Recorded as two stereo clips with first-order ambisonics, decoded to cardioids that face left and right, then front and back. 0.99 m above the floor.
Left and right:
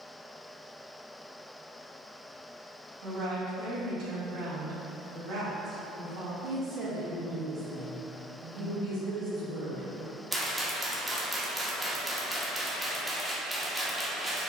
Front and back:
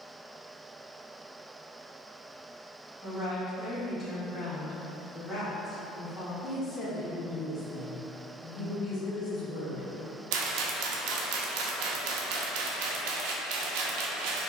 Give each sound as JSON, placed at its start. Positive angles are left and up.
{"t": 3.0, "sound": "a woman speaking", "azimuth_deg": -75, "distance_m": 2.0}
{"t": 6.4, "sound": "a woman speaking", "azimuth_deg": -60, "distance_m": 1.1}
{"t": 10.3, "sound": "a rattle", "azimuth_deg": -175, "distance_m": 0.6}